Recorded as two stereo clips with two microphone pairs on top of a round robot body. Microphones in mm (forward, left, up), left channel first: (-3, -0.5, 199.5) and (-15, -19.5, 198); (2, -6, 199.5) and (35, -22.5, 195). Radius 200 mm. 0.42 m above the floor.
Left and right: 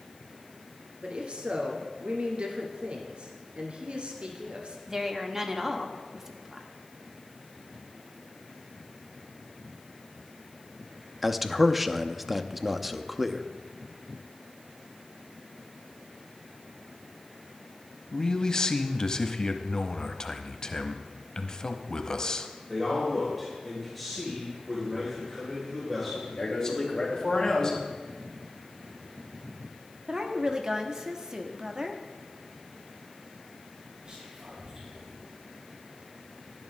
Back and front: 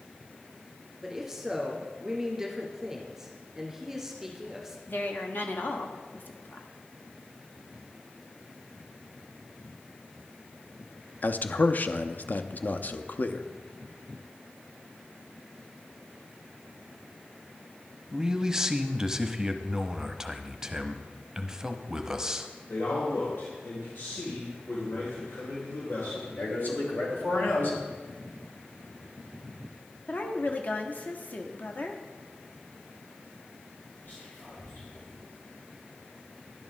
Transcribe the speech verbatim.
But if so, we mean different things, and he is speaking of... There are none at all, was the reply. As to her shyness, that was not so clear. Really seemed as if he had known our Tiny Tim and felt with us. They all looked and could see where the knife had come into the vessel. There goes the leak right before our nose. But are you really going so soon, brother?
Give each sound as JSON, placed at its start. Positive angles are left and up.
{"t": 1.0, "sound": "a woman speaking", "azimuth_deg": -100, "distance_m": 1.8}
{"t": 4.9, "sound": "a woman speaking", "azimuth_deg": 175, "distance_m": 1.7}
{"t": 11.2, "sound": "a man speaking", "azimuth_deg": 160, "distance_m": 0.8}
{"t": 18.1, "sound": "a man speaking", "azimuth_deg": 20, "distance_m": 1.1}
{"t": 22.7, "sound": "a man speaking", "azimuth_deg": 150, "distance_m": 3.0}
{"t": 26.3, "sound": "a man speaking", "azimuth_deg": 120, "distance_m": 3.0}
{"t": 30.1, "sound": "a woman speaking", "azimuth_deg": -170, "distance_m": 1.4}
{"t": 34.0, "sound": "whispering", "azimuth_deg": -170, "distance_m": 4.5}